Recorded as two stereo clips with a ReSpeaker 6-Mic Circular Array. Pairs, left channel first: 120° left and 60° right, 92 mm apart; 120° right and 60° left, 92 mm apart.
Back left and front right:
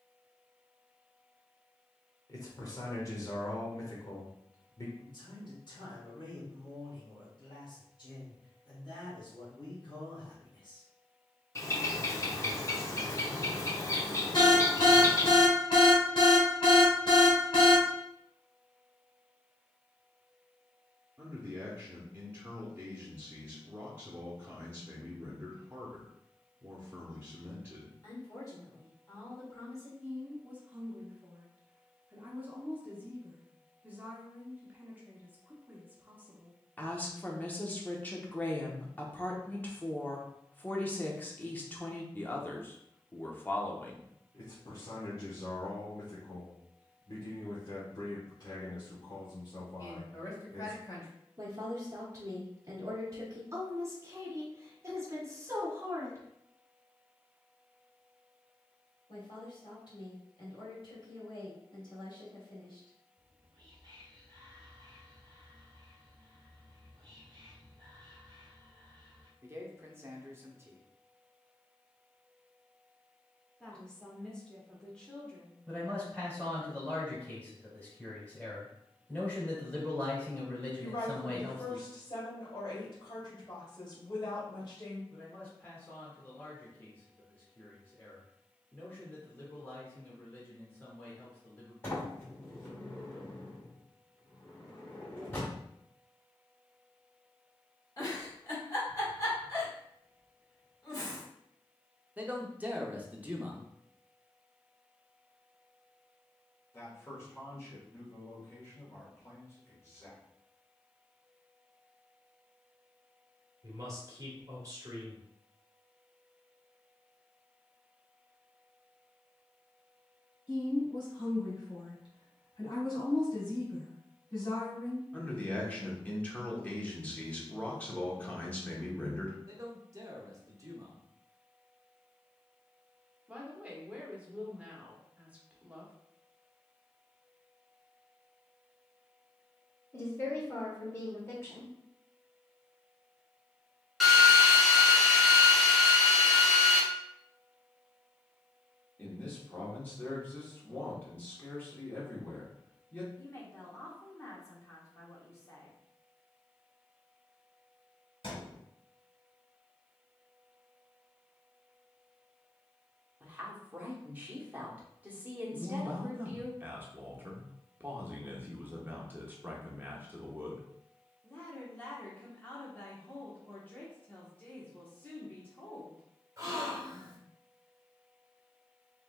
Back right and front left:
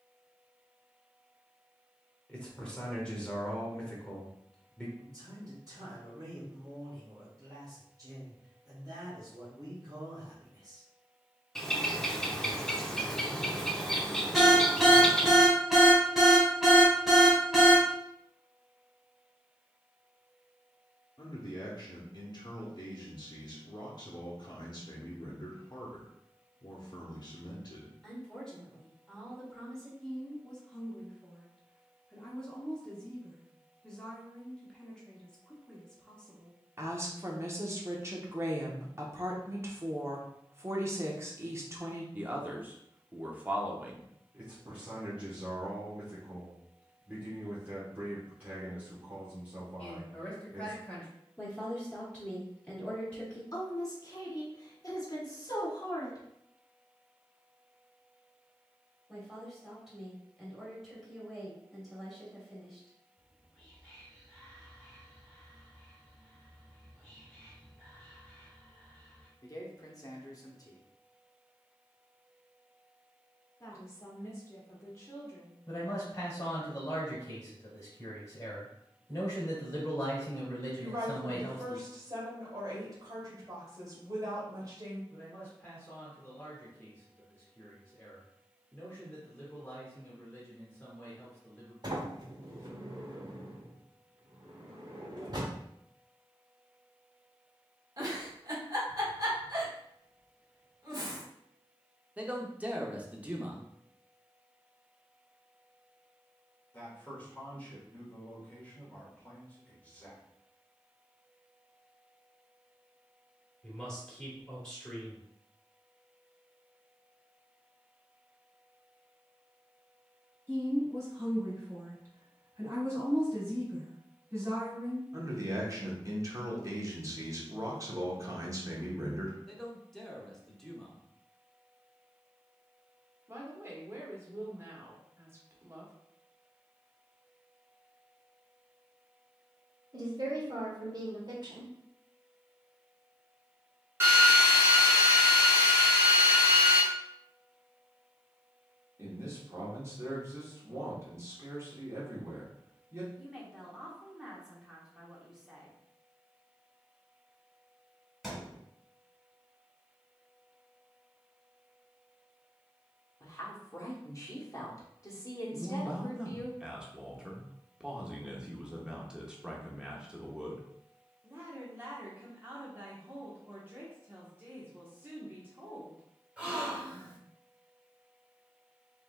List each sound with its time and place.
2.3 s a man speaking: 165° left, 1.1 m
5.0 s a man speaking: 100° left, 1.8 m
11.6 s a bird: 160° left, 0.7 m
14.3 s an alarm: 145° left, 1.4 m
21.2 s a man speaking: 115° right, 0.9 m
28.0 s a woman speaking: 160° left, 1.9 m
30.0 s a woman speaking: 50° right, 1.0 m
36.8 s a woman speaking: 65° left, 0.8 m
42.1 s a man speaking: 95° left, 0.7 m
44.3 s a man speaking: 120° left, 1.3 m
49.8 s a man speaking: 165° left, 2 m
51.4 s a woman speaking: 50° right, 1.0 m
53.5 s a woman speaking: 100° right, 1.4 m
59.1 s a woman speaking: 150° left, 2 m
63.2 s whispering: 35° right, 1.4 m
69.4 s a man speaking: 105° right, 0.9 m
73.6 s a woman speaking: 160° right, 1.4 m
75.7 s a man speaking: 165° right, 2.5 m
80.8 s a woman speaking: 100° left, 2 m
85.1 s a man speaking: straight behind, 1.3 m
91.8 s a sliding door: 60° left, 2 m
98.0 s a giggle: 85° left, 1.6 m
102.2 s a man speaking: straight ahead, 0.8 m
106.7 s a man speaking: 170° left, 1.8 m
113.6 s a man speaking: 40° right, 1.4 m
120.5 s a woman speaking: 110° left, 2.5 m
125.1 s a man speaking: 55° left, 1.0 m
129.5 s a man speaking: 35° right, 1.0 m
133.3 s a woman speaking: 10° left, 1.1 m
139.9 s a woman speaking: 70° left, 1.6 m
144.0 s a drill: 30° left, 1.5 m
149.0 s a man speaking: 65° left, 1.5 m
153.2 s a woman speaking: 135° left, 1.2 m
158.2 s a thud: 150° left, 2.5 m
163.2 s a woman speaking: 115° right, 1.1 m
165.5 s a man speaking: 10° right, 0.9 m
171.2 s a woman speaking: 80° left, 1.1 m
176.4 s a gasp: 15° right, 1.4 m